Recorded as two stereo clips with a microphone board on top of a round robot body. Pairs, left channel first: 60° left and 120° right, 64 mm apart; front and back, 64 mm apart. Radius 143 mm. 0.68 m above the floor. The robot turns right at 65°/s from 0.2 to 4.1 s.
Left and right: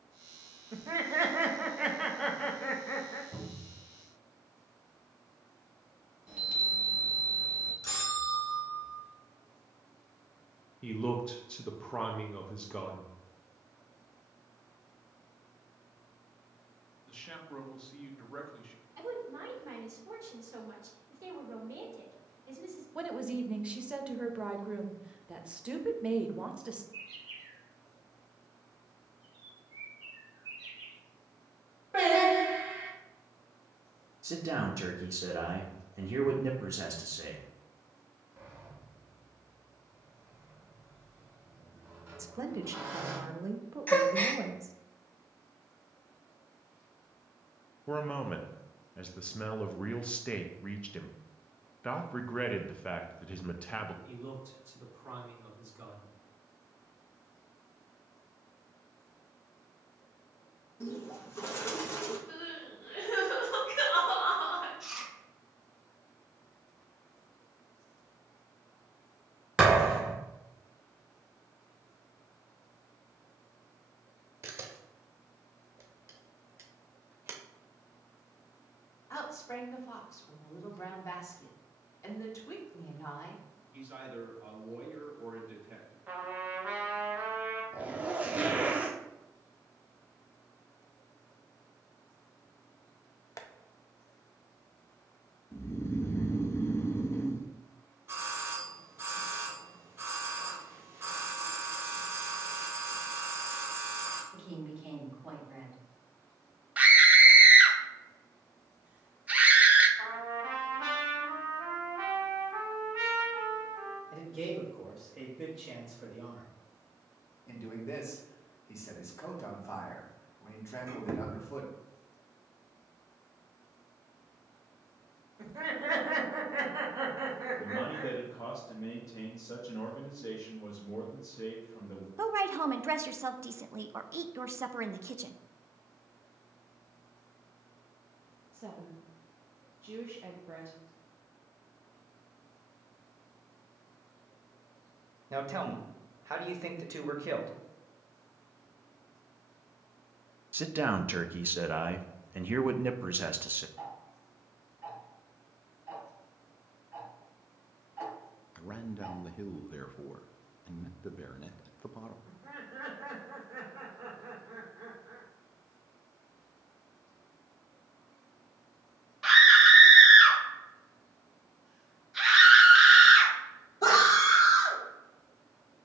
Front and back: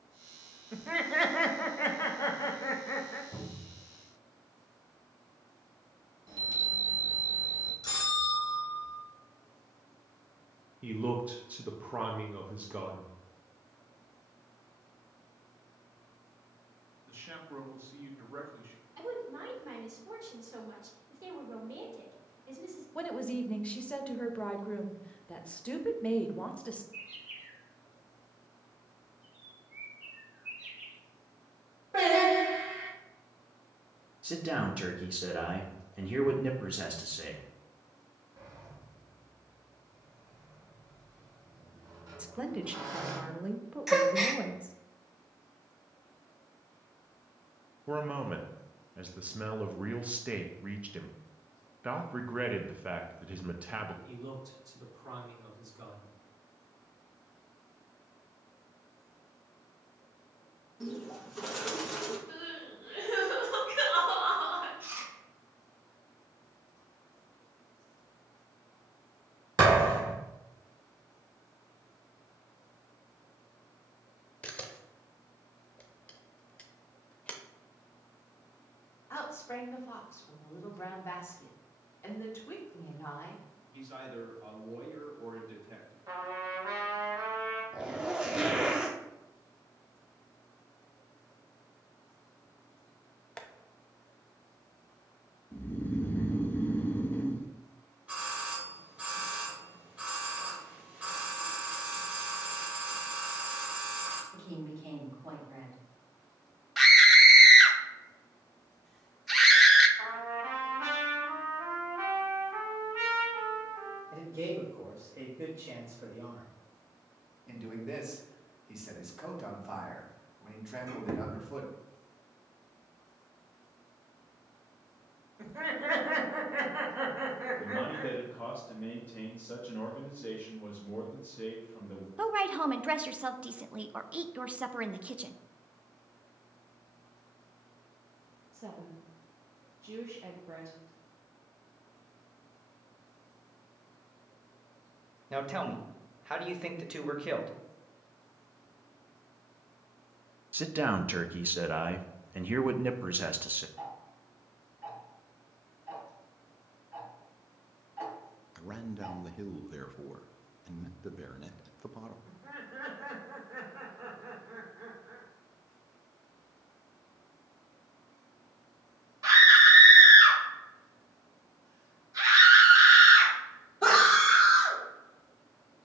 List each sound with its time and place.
0.7 s laughter: 120° right, 0.9 m; by 3.2 s 45° left, 0.9 m
3.3 s a cupboard door: 5° right, 1.2 m; by 3.8 s 25° left, 1.2 m
6.3 s a chime: 165° left, 1.1 m
7.8 s a bell: 25° left, 1.0 m
10.8 s a man speaking: 130° left, 0.7 m
17.1 s a man speaking: 135° left, 1.1 m
19.0 s a woman speaking: 155° right, 2 m
22.9 s a woman speaking: 60° right, 0.8 m
26.9 s a bird: 125° right, 1.8 m
31.9 s singing: straight behind, 2.5 m
34.2 s a man speaking: 110° right, 0.7 m
38.4 s a sliding door: 175° right, 1.7 m
42.2 s a woman speaking: 110° right, 0.8 m
43.9 s a gasp: 100° left, 0.8 m
47.9 s a man speaking: 125° left, 0.6 m
54.0 s a man speaking: 170° right, 2.5 m
60.8 s a bird: 90° left, 1.3 m
62.3 s crying: 110° left, 1.4 m
64.8 s chewing: 160° left, 1.3 m
69.6 s a thud: 165° left, 1.1 m
74.4 s a camera shutter: 70° right, 0.6 m
79.1 s a woman speaking: 40° left, 1.5 m
83.7 s a man speaking: straight behind, 2.5 m
86.1 s a trumpet: straight behind, 1.5 m
87.7 s a zipper: 125° right, 0.9 m
93.4 s tapping: 75° left, 0.6 m
95.5 s snoring: 45° left, 0.6 m
98.1 s a doorbell: 125° right, 1.4 m
104.3 s a woman speaking: straight behind, 2 m
106.8 s a scream: 90° right, 0.8 m
110.0 s a trumpet: 140° right, 2.5 m
114.1 s a man speaking: 160° left, 1.6 m
117.5 s a man speaking: 100° left, 1.4 m
120.8 s a squeak: 160° right, 0.6 m
125.4 s laughter: 135° right, 1.4 m
127.6 s a man speaking: 60° left, 0.9 m
132.2 s a woman speaking: 120° right, 0.6 m
138.5 s a woman speaking: 160° right, 0.7 m
145.3 s a man speaking: 105° right, 0.9 m
150.5 s a man speaking: 145° right, 0.6 m
153.8 s ticking: 150° right, 1.5 m
158.6 s a man speaking: 95° left, 0.5 m
162.2 s laughter: 155° right, 2 m
169.2 s a scream: 155° left, 1.7 m
173.8 s a scream: 75° left, 1.5 m